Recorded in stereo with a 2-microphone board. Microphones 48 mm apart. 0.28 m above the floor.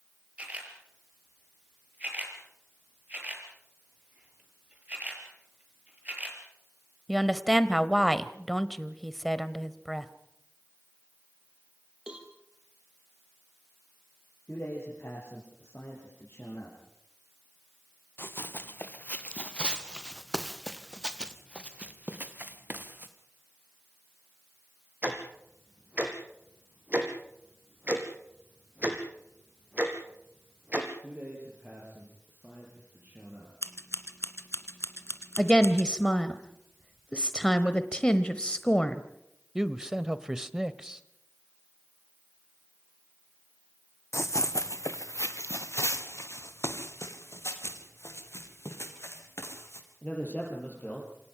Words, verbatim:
You understand now why, don't you? He said under his breath. Two days had passed since the scientist had shown up. Two days had passed since the scientist had shown up. Again he smiled, this time with a tinge of scorn. You sent up for Snicks. You know, there's definitely a misfill.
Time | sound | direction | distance
0.4 | a camera shutter | 25° right (ahead or behind) | 5 m
7.1 | a woman speaking | 5° left (ahead or behind) | 0.9 m
12.1 | a cowbell | 20° right (ahead or behind) | 3.5 m
14.5 | a man speaking | 45° left (ahead or behind) | 7 m
18.2 | running footsteps | 45° left (ahead or behind) | 2.5 m
25.0 | ticking | 30° right (ahead or behind) | 3.5 m
31.0 | a man speaking | 35° right (ahead or behind) | 8.5 m
33.6 | scissors | 60° left (ahead or behind) | 1.9 m
35.4 | a woman speaking | 20° left (ahead or behind) | 1.1 m
39.5 | a man speaking | 10° right (ahead or behind) | 0.9 m
44.1 | running footsteps | 70° left (ahead or behind) | 0.9 m
50.0 | a man speaking | 30° left (ahead or behind) | 7 m